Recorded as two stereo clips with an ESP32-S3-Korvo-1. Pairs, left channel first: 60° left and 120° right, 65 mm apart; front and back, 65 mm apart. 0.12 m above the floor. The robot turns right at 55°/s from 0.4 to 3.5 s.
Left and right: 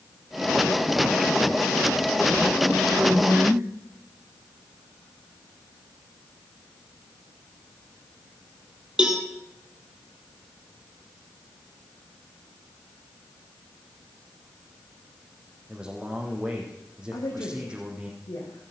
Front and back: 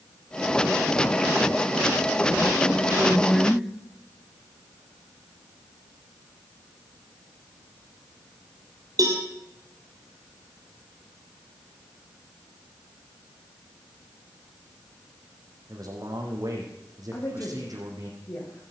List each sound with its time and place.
3.0 s a woman speaking: 120° right, 2 m; by 3.7 s 90° right, 2 m
9.0 s a cowbell: 165° left, 3 m
15.7 s a man speaking: 165° left, 4.5 m
17.1 s a woman speaking: 50° left, 6.5 m